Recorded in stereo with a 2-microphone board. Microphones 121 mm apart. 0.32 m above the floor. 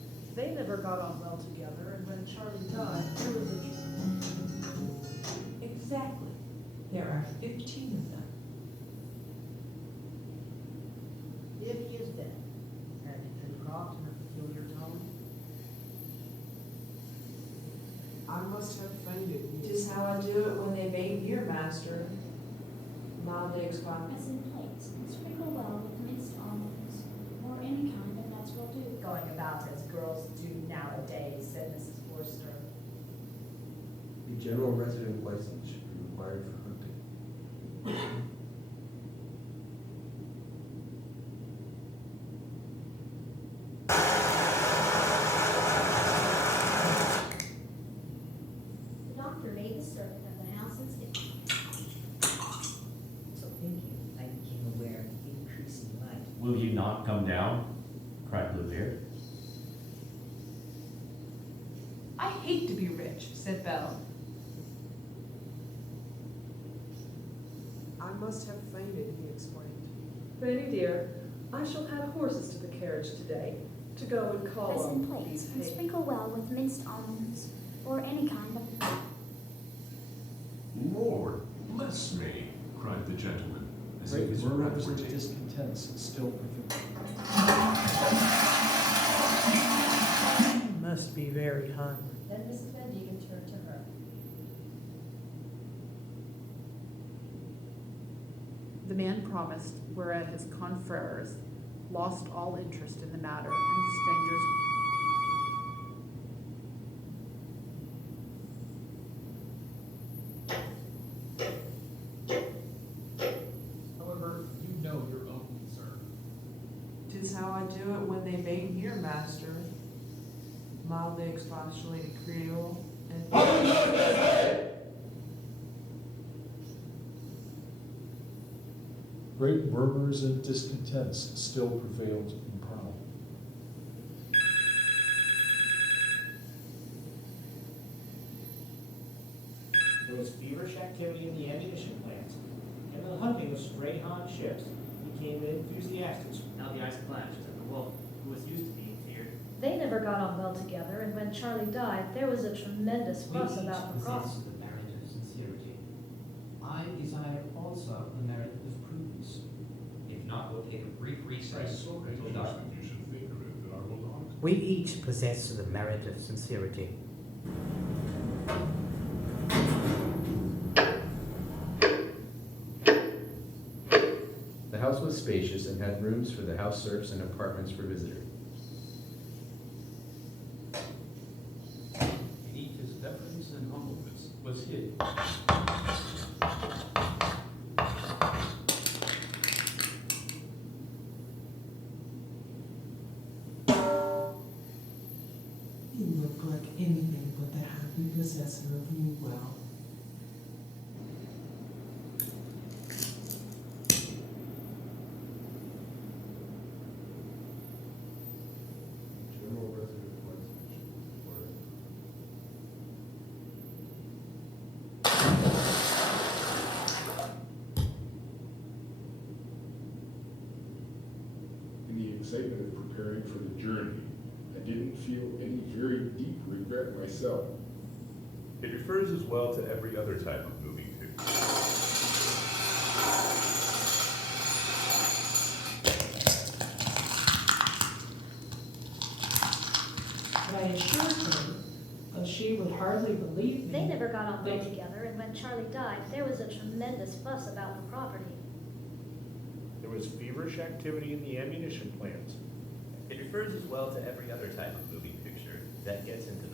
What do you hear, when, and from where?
0.3 s a woman speaking: 15° right (ahead or behind), 1.0 m; by 3.7 s 30° right (ahead or behind), 3.5 m
2.7 s a guitar: 30° left (ahead or behind), 4.5 m
5.6 s a woman speaking: 45° right (ahead or behind), 1.6 m
11.6 s a man speaking: 30° right (ahead or behind), 1.6 m
18.3 s a woman speaking: 40° left (ahead or behind), 3 m
19.6 s a woman speaking: 60° left (ahead or behind), 2.5 m
24.1 s a woman speaking: 60° left (ahead or behind), 3 m
29.0 s a woman speaking: 25° right (ahead or behind), 3 m
34.3 s a man speaking: 35° left (ahead or behind), 3 m
37.8 s a cough: 55° right (ahead or behind), 3 m
43.9 s crushing: 25° left (ahead or behind), 0.9 m
47.3 s a finger snap: 25° left (ahead or behind), 0.9 m
49.1 s a woman speaking: 60° left (ahead or behind), 3 m
51.1 s chewing: 5° left (ahead or behind), 4.5 m
53.4 s a man speaking: centre (ahead or behind), 1.5 m
56.4 s a man speaking: 45° right (ahead or behind), 2.5 m
62.2 s a woman speaking: 10° left (ahead or behind), 1.9 m
68.0 s a woman speaking: 25° left (ahead or behind), 1.2 m
70.4 s a woman speaking: 15° right (ahead or behind), 1.5 m
74.7 s a woman speaking: 20° left (ahead or behind), 1.1 m
78.8 s a pop: 10° right (ahead or behind), 4.5 m
80.7 s a man speaking: 30° right (ahead or behind), 2.5 m
84.1 s a man speaking: centre (ahead or behind), 2.0 m
86.7 s a toilet flushing: 35° right (ahead or behind), 1.1 m
90.6 s a woman speaking: 15° left (ahead or behind), 0.8 m
92.3 s a woman speaking: 50° right (ahead or behind), 1.4 m
98.8 s a woman speaking: 20° right (ahead or behind), 0.9 m
103.5 s a flute: 5° left (ahead or behind), 1.0 m
110.5 s ticking: 45° left (ahead or behind), 3.5 m
114.0 s a man speaking: 40° right (ahead or behind), 1.3 m
117.1 s a woman speaking: 15° right (ahead or behind), 1.9 m
123.3 s a shout: 70° left (ahead or behind), 4 m
129.4 s a man speaking: 40° left (ahead or behind), 1.3 m
134.3 s a phone ringing: 55° left (ahead or behind), 0.9 m
140.1 s a man speaking: 50° left (ahead or behind), 2.5 m
146.6 s a man speaking: 25° left (ahead or behind), 5 m
149.6 s a woman speaking: 5° left (ahead or behind), 1.2 m
153.3 s a man speaking: 50° left (ahead or behind), 2.5 m
160.1 s a man speaking: 45° left (ahead or behind), 3.5 m
161.5 s a man speaking: 30° right (ahead or behind), 4.5 m
164.4 s a man speaking: 20° right (ahead or behind), 1.1 m
167.4 s a buzzer: 20° right (ahead or behind), 2 m
170.8 s ticking: 15° right (ahead or behind), 1.2 m
174.7 s a man speaking: 10° left (ahead or behind), 1.2 m
180.7 s a microwave: 20° right (ahead or behind), 1.3 m
182.4 s a man speaking: 15° left (ahead or behind), 2 m
185.0 s writing: 5° right (ahead or behind), 1.0 m
188.7 s crushing: 40° left (ahead or behind), 0.8 m
193.7 s a snare drum: 50° right (ahead or behind), 4 m
195.9 s a woman speaking: 60° left (ahead or behind), 3.5 m
202.2 s scissors: 30° left (ahead or behind), 1.3 m
209.2 s a man speaking: 5° left (ahead or behind), 2.5 m
215.0 s a splash: 40° left (ahead or behind), 1.3 m
217.8 s a thud: 25° left (ahead or behind), 2.5 m
221.9 s a man speaking: 70° left (ahead or behind), 3.5 m
228.6 s a man speaking: 25° left (ahead or behind), 1.0 m
231.2 s hammering: 35° right (ahead or behind), 2.5 m
235.8 s tearing paper: 45° right (ahead or behind), 0.8 m
240.4 s a woman speaking: 40° left (ahead or behind), 3.5 m
243.7 s a woman speaking: 10° right (ahead or behind), 1.5 m
249.8 s a man speaking: 10° right (ahead or behind), 1.3 m
253.1 s a man speaking: 20° left (ahead or behind), 1.6 m